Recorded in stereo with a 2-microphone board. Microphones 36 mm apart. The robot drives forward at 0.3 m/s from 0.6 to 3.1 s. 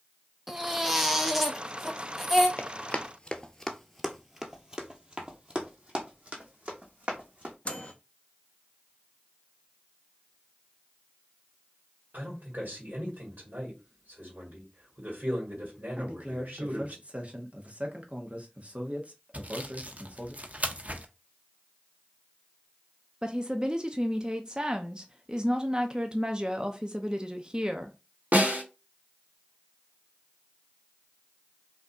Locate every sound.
0.5 s a baby crying: 5° right (ahead or behind), 0.6 m
2.6 s running footsteps: 45° left (ahead or behind), 1.0 m; by 7.5 s 45° right (ahead or behind), 2.5 m
7.7 s a microwave: 35° left (ahead or behind), 0.6 m
12.1 s a man speaking: 65° right (ahead or behind), 2.5 m
16.0 s a man speaking: 45° right (ahead or behind), 1.0 m
19.3 s sawing: 45° right (ahead or behind), 0.7 m
23.2 s a woman speaking: 25° right (ahead or behind), 0.5 m
28.3 s a snare drum: 50° right (ahead or behind), 1.3 m